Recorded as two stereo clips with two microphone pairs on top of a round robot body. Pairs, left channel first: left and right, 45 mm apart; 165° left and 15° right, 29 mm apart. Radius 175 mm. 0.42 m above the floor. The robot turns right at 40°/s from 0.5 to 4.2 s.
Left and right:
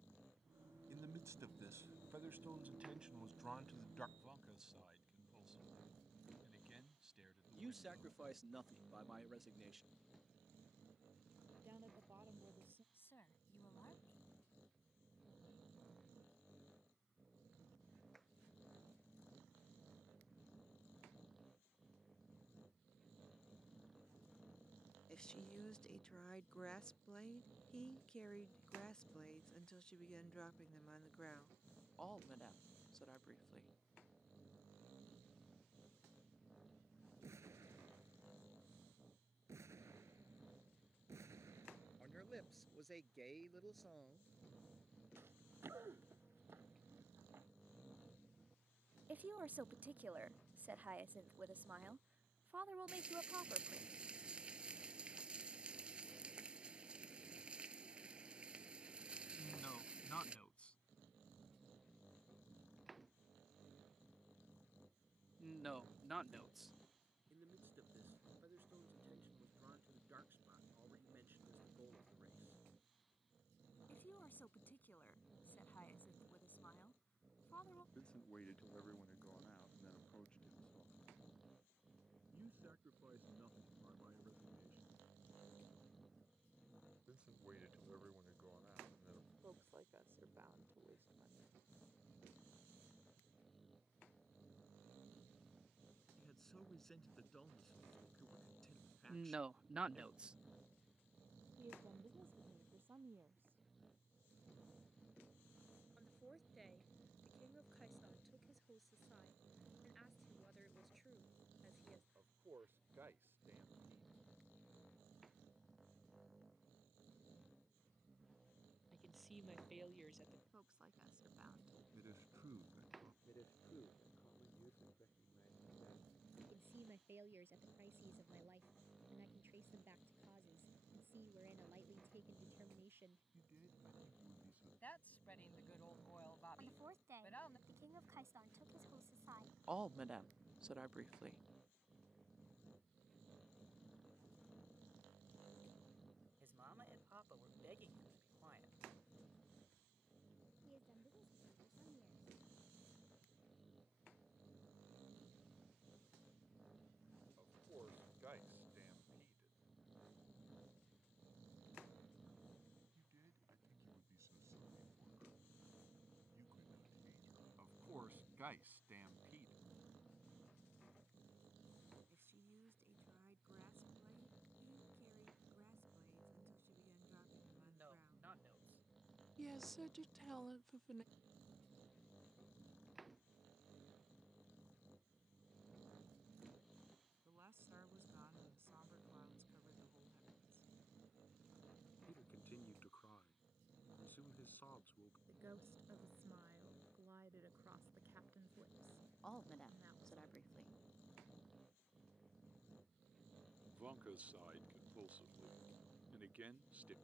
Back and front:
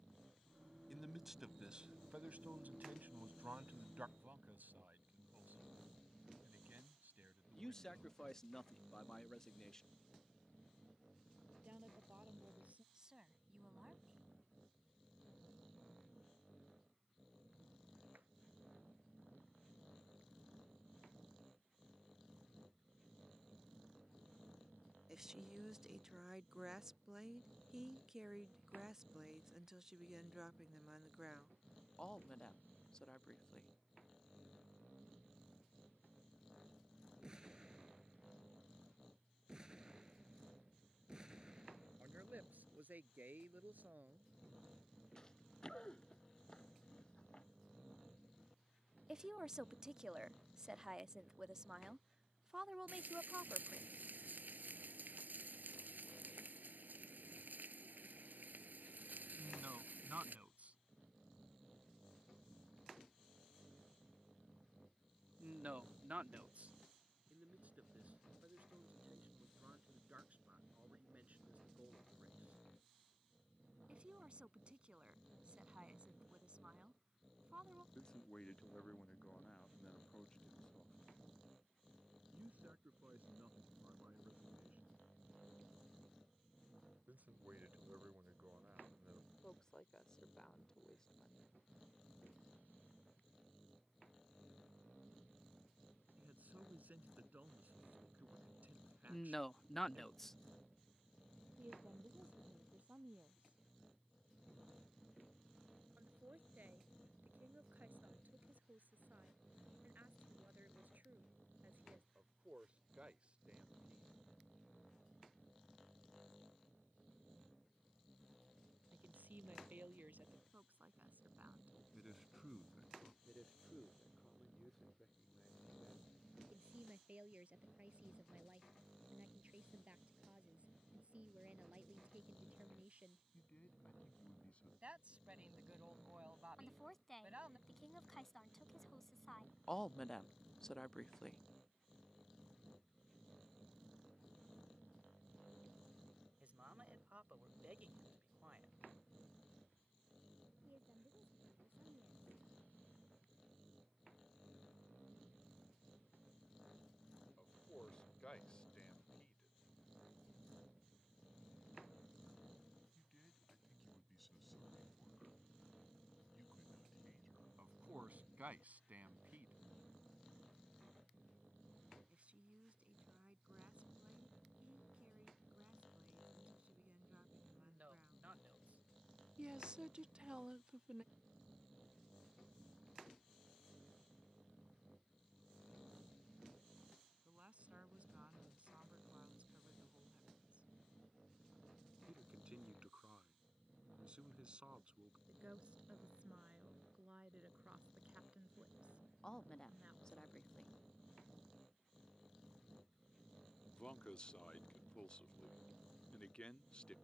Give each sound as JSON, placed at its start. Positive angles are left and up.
{"t": 0.9, "sound": "a man speaking", "azimuth_deg": -105}
{"t": 4.2, "sound": "a man speaking", "azimuth_deg": -15}
{"t": 7.5, "sound": "a man speaking", "azimuth_deg": -175}
{"t": 11.6, "sound": "a woman speaking", "azimuth_deg": -50}
{"t": 12.9, "sound": "a woman speaking", "azimuth_deg": 50}
{"t": 18.1, "sound": "tapping", "azimuth_deg": 5}
{"t": 25.1, "sound": "a woman speaking", "azimuth_deg": 45}
{"t": 32.0, "sound": "a woman speaking", "azimuth_deg": 150}
{"t": 37.2, "sound": "an explosion", "azimuth_deg": -80}
{"t": 42.0, "sound": "a man speaking", "azimuth_deg": 0}
{"t": 45.2, "sound": "running footsteps", "azimuth_deg": -125}
{"t": 49.1, "sound": "a woman speaking", "azimuth_deg": -65}
{"t": 52.9, "sound": "frying", "azimuth_deg": -25}
{"t": 59.4, "sound": "a man speaking", "azimuth_deg": 25}
{"t": 65.4, "sound": "a man speaking", "azimuth_deg": -5}
{"t": 67.3, "sound": "a man speaking", "azimuth_deg": -50}
{"t": 73.9, "sound": "a woman speaking", "azimuth_deg": 40}
{"t": 78.0, "sound": "a man speaking", "azimuth_deg": 135}
{"t": 82.3, "sound": "a man speaking", "azimuth_deg": -40}
{"t": 87.1, "sound": "a man speaking", "azimuth_deg": -25}
{"t": 89.4, "sound": "a woman speaking", "azimuth_deg": -130}
{"t": 96.2, "sound": "a man speaking", "azimuth_deg": 5}
{"t": 99.1, "sound": "a man speaking", "azimuth_deg": -135}
{"t": 101.6, "sound": "a woman speaking", "azimuth_deg": -50}
{"t": 106.0, "sound": "a woman speaking", "azimuth_deg": 0}
{"t": 112.2, "sound": "a man speaking", "azimuth_deg": -55}
{"t": 118.9, "sound": "a woman speaking", "azimuth_deg": -5}
{"t": 120.5, "sound": "a woman speaking", "azimuth_deg": -25}
{"t": 121.9, "sound": "a man speaking", "azimuth_deg": -95}
{"t": 123.2, "sound": "a man speaking", "azimuth_deg": 85}
{"t": 126.4, "sound": "a woman speaking", "azimuth_deg": -55}
{"t": 133.3, "sound": "a man speaking", "azimuth_deg": -150}
{"t": 134.8, "sound": "a woman speaking", "azimuth_deg": 30}
{"t": 136.6, "sound": "a woman speaking", "azimuth_deg": -110}
{"t": 139.7, "sound": "a woman speaking", "azimuth_deg": -150}
{"t": 146.4, "sound": "a man speaking", "azimuth_deg": -50}
{"t": 150.7, "sound": "a woman speaking", "azimuth_deg": -10}
{"t": 157.4, "sound": "a man speaking", "azimuth_deg": -140}
{"t": 162.9, "sound": "a man speaking", "azimuth_deg": -105}
{"t": 167.6, "sound": "a man speaking", "azimuth_deg": -45}
{"t": 172.1, "sound": "a woman speaking", "azimuth_deg": -55}
{"t": 177.6, "sound": "a man speaking", "azimuth_deg": -40}
{"t": 179.4, "sound": "a woman speaking", "azimuth_deg": 10}
{"t": 187.2, "sound": "a woman speaking", "azimuth_deg": -55}
{"t": 192.1, "sound": "a man speaking", "azimuth_deg": 40}
{"t": 195.3, "sound": "a woman speaking", "azimuth_deg": -60}
{"t": 199.2, "sound": "a woman speaking", "azimuth_deg": 140}
{"t": 203.7, "sound": "a man speaking", "azimuth_deg": -150}